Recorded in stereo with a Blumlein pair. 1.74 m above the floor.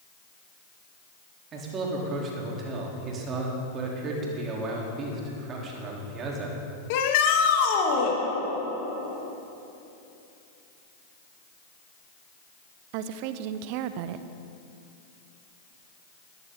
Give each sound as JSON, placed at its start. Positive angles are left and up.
{"t": 1.5, "sound": "a man speaking", "azimuth_deg": -30, "distance_m": 3.5}
{"t": 6.9, "sound": "a shout", "azimuth_deg": 45, "distance_m": 3.0}
{"t": 12.9, "sound": "a woman speaking", "azimuth_deg": -45, "distance_m": 0.8}